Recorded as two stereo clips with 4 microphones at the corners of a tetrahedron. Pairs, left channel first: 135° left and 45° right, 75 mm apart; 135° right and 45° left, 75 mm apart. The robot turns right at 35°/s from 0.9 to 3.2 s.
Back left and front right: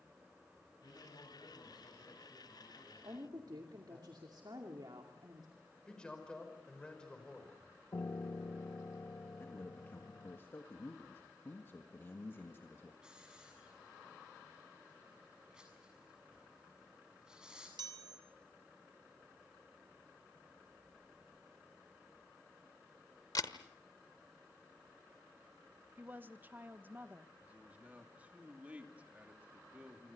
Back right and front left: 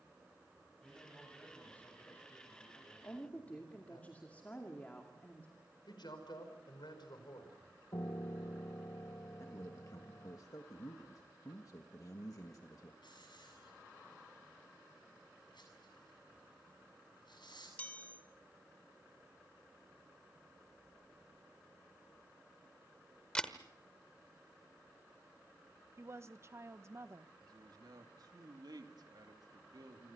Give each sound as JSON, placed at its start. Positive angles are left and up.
{"t": 0.8, "sound": "a man speaking", "azimuth_deg": 125, "distance_m": 8.0}
{"t": 3.0, "sound": "a woman speaking", "azimuth_deg": -75, "distance_m": 2.5}
{"t": 5.9, "sound": "a man speaking", "azimuth_deg": -145, "distance_m": 5.0}
{"t": 7.9, "sound": "a piano", "azimuth_deg": -175, "distance_m": 0.7}
{"t": 9.4, "sound": "a man speaking", "azimuth_deg": -170, "distance_m": 1.6}
{"t": 13.0, "sound": "a hiss", "azimuth_deg": -125, "distance_m": 7.0}
{"t": 17.8, "sound": "a chime", "azimuth_deg": -65, "distance_m": 2.0}
{"t": 23.4, "sound": "a camera shutter", "azimuth_deg": 150, "distance_m": 1.0}
{"t": 26.0, "sound": "a woman speaking", "azimuth_deg": 10, "distance_m": 1.0}
{"t": 27.4, "sound": "a man speaking", "azimuth_deg": 25, "distance_m": 2.5}